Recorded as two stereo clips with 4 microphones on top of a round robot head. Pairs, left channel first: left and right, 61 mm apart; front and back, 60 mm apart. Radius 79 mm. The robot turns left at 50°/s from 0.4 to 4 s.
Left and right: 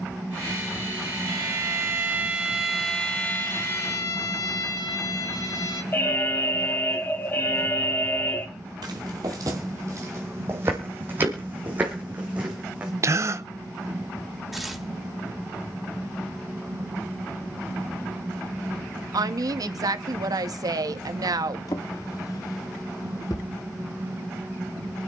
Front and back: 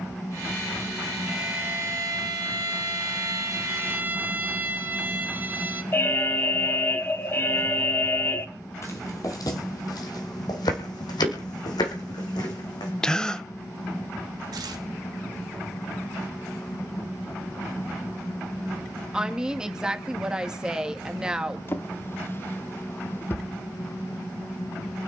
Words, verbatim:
I mean exactly what I say, and now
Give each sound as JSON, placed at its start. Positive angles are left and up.
{"t": 1.3, "sound": "a violin", "azimuth_deg": -110, "distance_m": 5.0}
{"t": 5.9, "sound": "an alarm", "azimuth_deg": 40, "distance_m": 2.5}
{"t": 8.8, "sound": "footsteps", "azimuth_deg": -60, "distance_m": 1.8}
{"t": 13.0, "sound": "a gasp", "azimuth_deg": -80, "distance_m": 0.9}
{"t": 14.5, "sound": "tearing paper", "azimuth_deg": -175, "distance_m": 3.0}
{"t": 19.1, "sound": "a woman speaking", "azimuth_deg": -105, "distance_m": 1.7}
{"t": 21.7, "sound": "a drawer", "azimuth_deg": 50, "distance_m": 1.0}